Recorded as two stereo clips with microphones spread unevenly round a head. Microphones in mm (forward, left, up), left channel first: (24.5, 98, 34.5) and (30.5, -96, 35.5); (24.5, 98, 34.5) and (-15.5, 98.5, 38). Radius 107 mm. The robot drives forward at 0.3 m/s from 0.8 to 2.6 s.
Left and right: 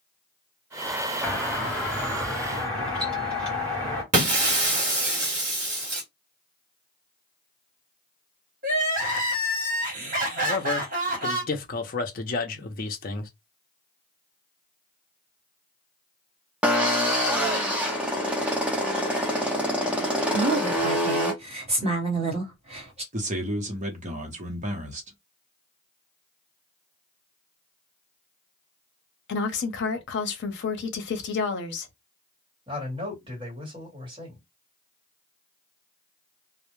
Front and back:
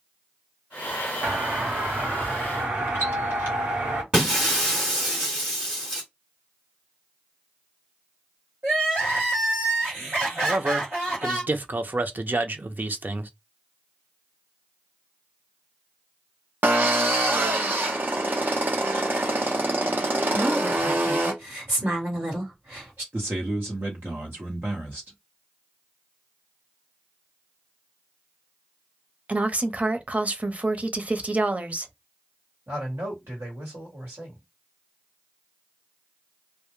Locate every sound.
1.2 s a doorbell: 175° left, 0.8 m
4.1 s breaking glass: 120° right, 1.2 m
8.6 s crying: 140° right, 1.2 m
10.4 s a man speaking: 140° left, 0.5 m
16.6 s a drill: 170° right, 0.7 m
20.3 s a woman speaking: 145° right, 1.3 m
23.1 s a man speaking: 140° right, 0.7 m
29.3 s a woman speaking: 125° left, 0.7 m
32.7 s a man speaking: 155° right, 1.3 m